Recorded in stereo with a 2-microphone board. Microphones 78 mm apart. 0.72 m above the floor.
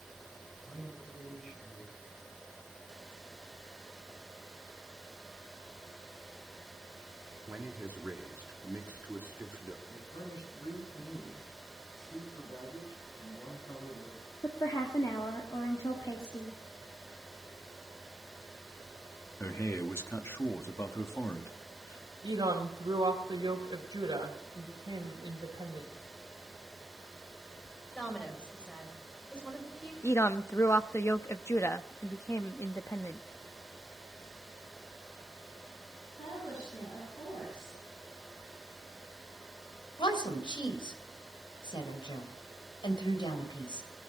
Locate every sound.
0.6 s a man speaking: 5° left (ahead or behind), 6.5 m
7.5 s a man speaking: 25° right (ahead or behind), 1.9 m
9.9 s a man speaking: 60° left (ahead or behind), 9 m
14.4 s a woman speaking: 45° left (ahead or behind), 1.7 m
19.4 s a man speaking: 30° left (ahead or behind), 1.4 m
22.2 s a woman speaking: 70° right (ahead or behind), 3 m
27.9 s a woman speaking: 15° left (ahead or behind), 4 m
30.0 s a woman speaking: 30° left (ahead or behind), 0.5 m
36.2 s a woman speaking: 65° left (ahead or behind), 8.5 m
40.0 s a woman speaking: 75° left (ahead or behind), 2.5 m